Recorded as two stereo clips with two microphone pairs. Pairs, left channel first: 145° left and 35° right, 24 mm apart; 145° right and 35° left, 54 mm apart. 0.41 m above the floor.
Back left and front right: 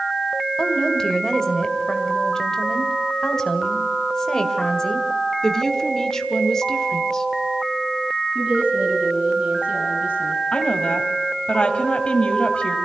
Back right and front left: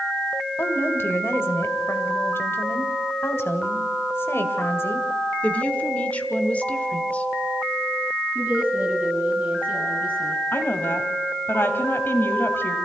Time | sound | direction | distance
0.6 | a woman speaking | 160° right | 1.9 m
5.4 | a woman speaking | 175° right | 1.4 m
8.3 | a woman speaking | 20° right | 8.5 m
10.5 | a woman speaking | 175° left | 2 m